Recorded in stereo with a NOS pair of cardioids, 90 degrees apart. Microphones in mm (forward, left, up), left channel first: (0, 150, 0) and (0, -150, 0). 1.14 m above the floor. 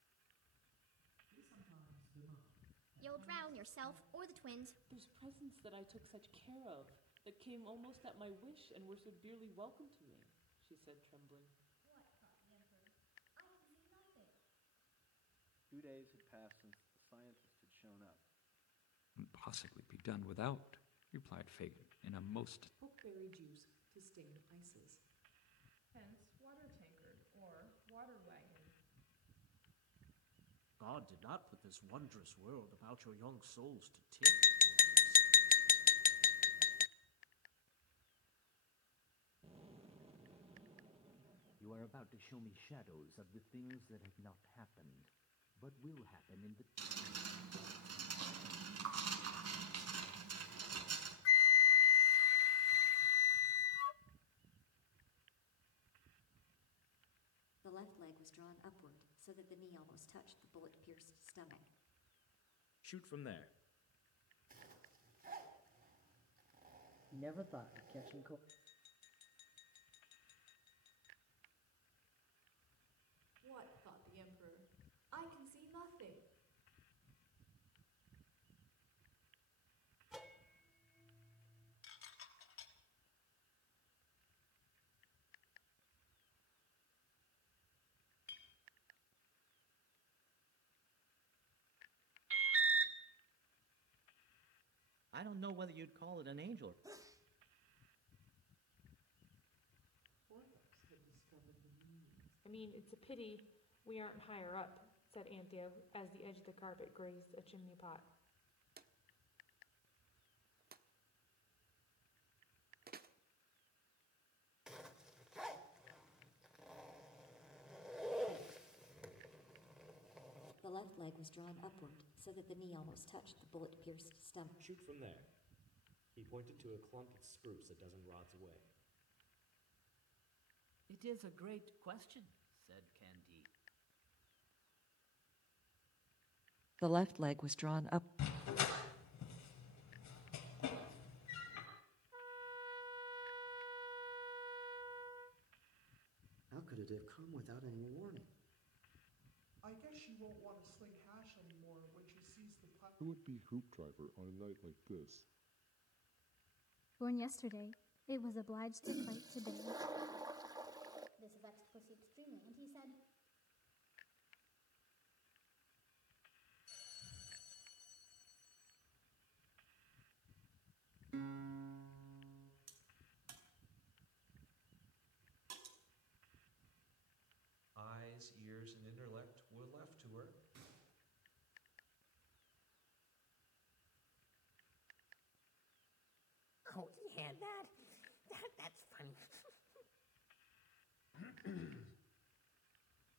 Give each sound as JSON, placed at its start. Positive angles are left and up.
{"t": 1.3, "sound": "a man speaking", "azimuth_deg": -60, "distance_m": 9.0}
{"t": 3.0, "sound": "a woman speaking", "azimuth_deg": -50, "distance_m": 1.3}
{"t": 4.9, "sound": "a woman speaking", "azimuth_deg": -20, "distance_m": 3.5}
{"t": 11.8, "sound": "a woman speaking", "azimuth_deg": -45, "distance_m": 7.0}
{"t": 15.7, "sound": "a man speaking", "azimuth_deg": -5, "distance_m": 2.5}
{"t": 19.2, "sound": "a man speaking", "azimuth_deg": 65, "distance_m": 1.1}
{"t": 22.8, "sound": "a woman speaking", "azimuth_deg": -60, "distance_m": 3.0}
{"t": 25.9, "sound": "a woman speaking", "azimuth_deg": -35, "distance_m": 6.0}
{"t": 30.8, "sound": "a man speaking", "azimuth_deg": -60, "distance_m": 1.1}
{"t": 34.2, "sound": "tapping", "azimuth_deg": 30, "distance_m": 0.5}
{"t": 39.4, "sound": "an explosion", "azimuth_deg": -20, "distance_m": 4.5}
{"t": 41.6, "sound": "a man speaking", "azimuth_deg": 5, "distance_m": 1.4}
{"t": 46.8, "sound": "dripping", "azimuth_deg": -55, "distance_m": 5.5}
{"t": 51.2, "sound": "a flute", "azimuth_deg": 50, "distance_m": 0.7}
{"t": 57.6, "sound": "a woman speaking", "azimuth_deg": 55, "distance_m": 4.0}
{"t": 62.8, "sound": "a man speaking", "azimuth_deg": 50, "distance_m": 1.6}
{"t": 64.5, "sound": "a zipper", "azimuth_deg": -30, "distance_m": 6.0}
{"t": 67.1, "sound": "a man speaking", "azimuth_deg": -5, "distance_m": 2.0}
{"t": 68.5, "sound": "tapping", "azimuth_deg": 65, "distance_m": 4.0}
{"t": 73.4, "sound": "a woman speaking", "azimuth_deg": -65, "distance_m": 5.5}
{"t": 80.1, "sound": "a bell", "azimuth_deg": 0, "distance_m": 4.0}
{"t": 81.8, "sound": "dishes clattering", "azimuth_deg": 45, "distance_m": 5.0}
{"t": 88.3, "sound": "a clink", "azimuth_deg": 35, "distance_m": 4.5}
{"t": 92.3, "sound": "an alarm", "azimuth_deg": -45, "distance_m": 2.5}
{"t": 95.1, "sound": "a man speaking", "azimuth_deg": -35, "distance_m": 1.5}
{"t": 96.8, "sound": "a sneeze", "azimuth_deg": -10, "distance_m": 3.0}
{"t": 100.3, "sound": "a woman speaking", "azimuth_deg": -65, "distance_m": 4.0}
{"t": 102.5, "sound": "a woman speaking", "azimuth_deg": 20, "distance_m": 4.0}
{"t": 108.8, "sound": "a drawer", "azimuth_deg": -30, "distance_m": 1.5}
{"t": 114.7, "sound": "a zipper", "azimuth_deg": 0, "distance_m": 4.0}
{"t": 120.6, "sound": "a woman speaking", "azimuth_deg": 15, "distance_m": 3.5}
{"t": 124.6, "sound": "a man speaking", "azimuth_deg": -25, "distance_m": 3.5}
{"t": 130.9, "sound": "a man speaking", "azimuth_deg": -60, "distance_m": 1.8}
{"t": 136.8, "sound": "a woman speaking", "azimuth_deg": -5, "distance_m": 0.7}
{"t": 138.2, "sound": "a dog barking", "azimuth_deg": 65, "distance_m": 7.0}
{"t": 142.1, "sound": "a trumpet", "azimuth_deg": -15, "distance_m": 1.2}
{"t": 146.5, "sound": "a man speaking", "azimuth_deg": -50, "distance_m": 3.0}
{"t": 149.6, "sound": "a woman speaking", "azimuth_deg": -70, "distance_m": 6.5}
{"t": 153.0, "sound": "a man speaking", "azimuth_deg": -20, "distance_m": 1.0}
{"t": 157.0, "sound": "a woman speaking", "azimuth_deg": 10, "distance_m": 0.9}
{"t": 158.8, "sound": "a toilet flushing", "azimuth_deg": -10, "distance_m": 1.3}
{"t": 161.2, "sound": "a woman speaking", "azimuth_deg": -15, "distance_m": 5.0}
{"t": 166.7, "sound": "a bell", "azimuth_deg": 55, "distance_m": 6.0}
{"t": 171.1, "sound": "a guitar", "azimuth_deg": -40, "distance_m": 6.5}
{"t": 172.7, "sound": "a crack", "azimuth_deg": -60, "distance_m": 4.5}
{"t": 177.8, "sound": "a man speaking", "azimuth_deg": -50, "distance_m": 5.5}
{"t": 180.6, "sound": "a gunshot", "azimuth_deg": -60, "distance_m": 9.0}
{"t": 186.7, "sound": "laughter", "azimuth_deg": 10, "distance_m": 1.4}
{"t": 191.1, "sound": "throat clearing", "azimuth_deg": 40, "distance_m": 3.0}